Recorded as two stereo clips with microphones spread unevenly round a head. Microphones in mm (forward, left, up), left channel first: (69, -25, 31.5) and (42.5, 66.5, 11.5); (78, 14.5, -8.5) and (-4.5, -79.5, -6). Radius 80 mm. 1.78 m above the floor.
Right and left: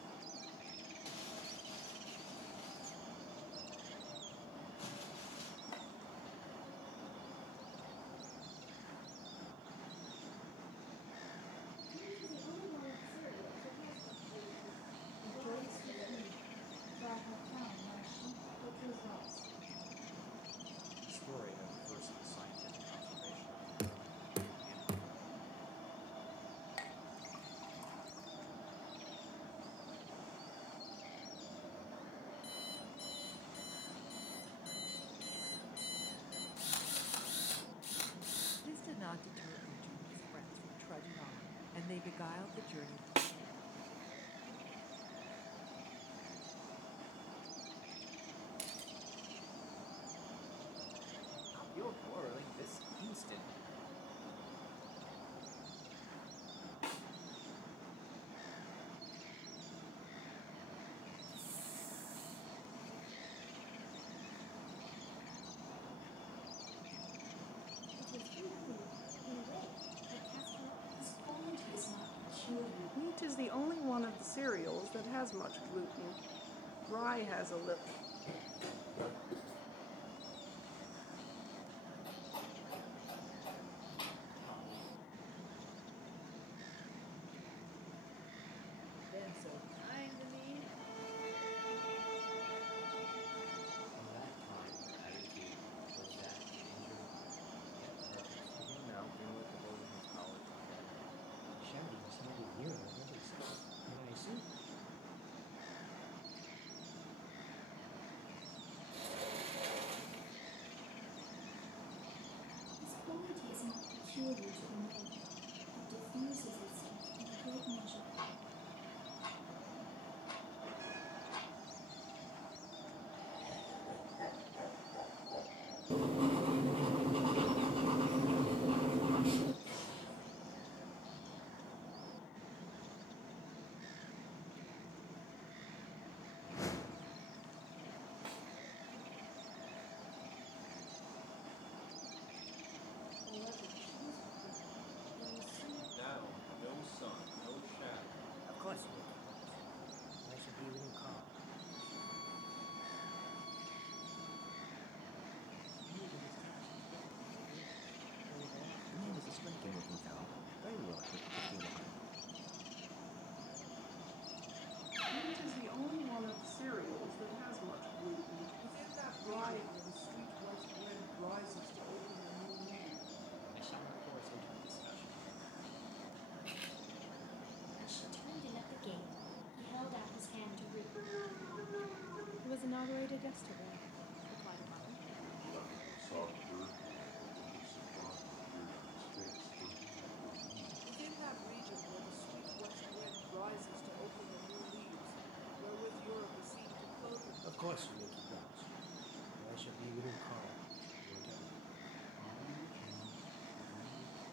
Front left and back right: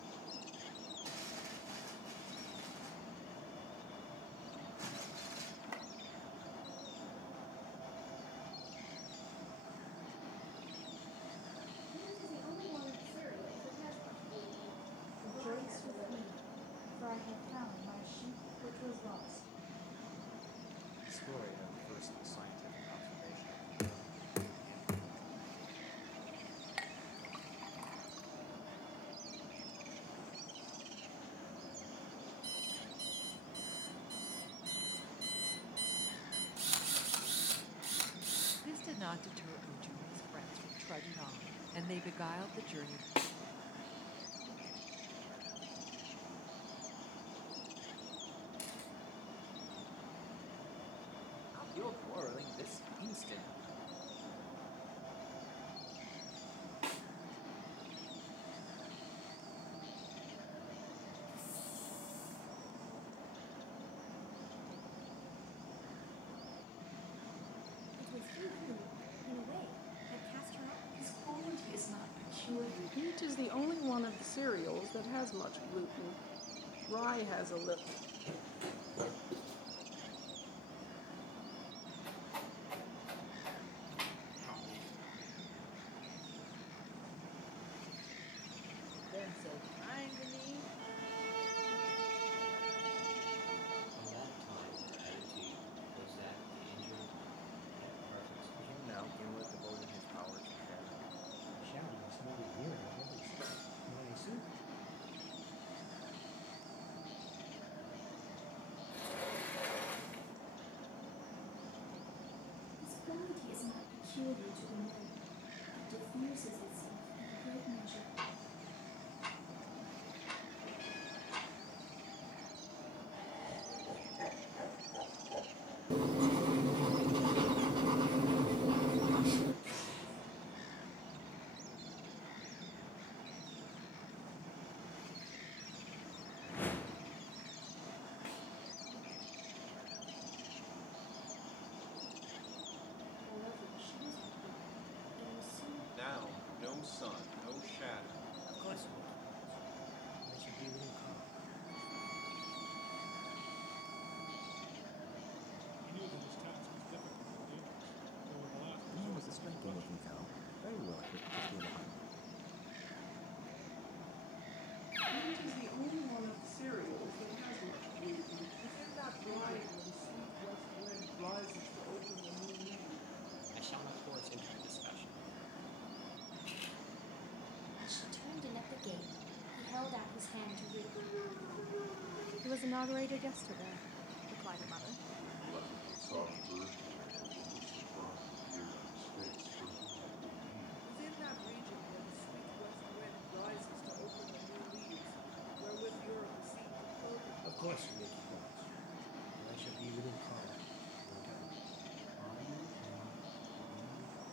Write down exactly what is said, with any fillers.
Story had the first scientific observation of the This did not deter Uju and his friends from trudging on, and they beguiled the journey. You're quarreling this instant. Wheat is the only one of the cereals that has much gluten. Rye has a little. So kind to me. From that time, Aiki was that danger. To him now, Gimlet devoted his power to Shadow. Shadow is not a word of other stuff. No soup. His quality is not peculiar to the man. It diffuses itself in a great measure. Now, no sun, no shadow. Of course you would. I should be within call. The man was a striking looking fellow. Very well equipped to feel alive. Wheat is the only one of the cereals that has much gluten. Is it that rye where the sweet west wind rises to open the new name? I shall not force into a discussion. She turned in at the gate. He held out his hand to read. He was inaugurated yesterday, replied her mother. Within that region where the sweet west wind rises to open the new leaves, wherewith Europe is seen to clothe it. Of course you make it doubts. I shall be within call.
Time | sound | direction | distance
1.1 | crumpling | 65° right | 5.5 m
5.7 | chopping | 70° right | 2 m
11.9 | a woman speaking | 65° right | 4 m
15.2 | a woman speaking | 60° right | 3 m
21.0 | a man speaking | 15° right | 1.6 m
23.8 | knocking | 105° left | 0.7 m
26.8 | a clink | 55° right | 1.1 m
32.4 | an alarm clock | 70° right | 4.5 m
36.6 | a drill | 100° right | 3 m
38.6 | a woman speaking | 60° right | 0.6 m
43.2 | a snare drum | 105° left | 0.7 m
48.6 | a camera shutter | 125° left | 1.9 m
51.5 | a man speaking | 20° right | 1.7 m
56.8 | a snare drum | 100° right | 5 m
61.3 | a hiss | 80° left | 1.5 m
68.0 | a woman speaking | 110° right | 1.0 m
70.9 | a woman speaking | 50° right | 8 m
73.0 | a woman speaking | 10° right | 1.0 m
77.9 | running footsteps | 90° right | 6.5 m
79.3 | writing | 45° right | 8 m
82.0 | a whoosh | 40° right | 7.5 m
88.9 | a woman speaking | 135° left | 1.3 m
90.8 | a violin | 115° right | 0.9 m
94.0 | a man speaking | 95° right | 4 m
98.6 | a man speaking | 25° right | 1.2 m
101.6 | a man speaking | 100° left | 1.6 m
103.4 | a snare drum | 55° right | 7.5 m
108.9 | a sliding door | 125° left | 1.0 m
112.7 | a woman speaking | 85° left | 4.5 m
118.2 | ticking | 40° right | 4 m
120.6 | a bell | 40° left | 0.7 m
123.1 | laughter | 30° right | 3 m
125.9 | writing | 170° left | 0.9 m
129.6 | an explosion | 40° right | 6 m
136.4 | a whoosh | 25° right | 1.2 m
138.2 | a snare drum | 70° left | 3 m
143.3 | a woman speaking | 105° right | 4 m
145.9 | a man speaking | 45° right | 3 m
148.5 | a man speaking | 35° left | 1.2 m
151.7 | a violin | 45° right | 8.5 m
155.8 | a man speaking | 100° right | 1.7 m
158.9 | a man speaking | 5° left | 0.8 m
161.0 | a squeak | 15° right | 0.9 m
165.1 | a woman speaking | 40° left | 4 m
168.6 | a woman speaking | 120° left | 2 m
173.5 | a man speaking | 100° right | 1.1 m
176.4 | a camera shutter | 25° left | 3 m
177.8 | a woman speaking | 75° right | 3 m
180.9 | an alarm | 10° left | 5 m
182.4 | a woman speaking | 65° right | 0.6 m
185.2 | a man speaking | 85° right | 4.5 m
190.9 | a woman speaking | 90° left | 1.3 m
197.4 | a man speaking | 80° left | 1.5 m
202.2 | a man speaking | 20° right | 5.5 m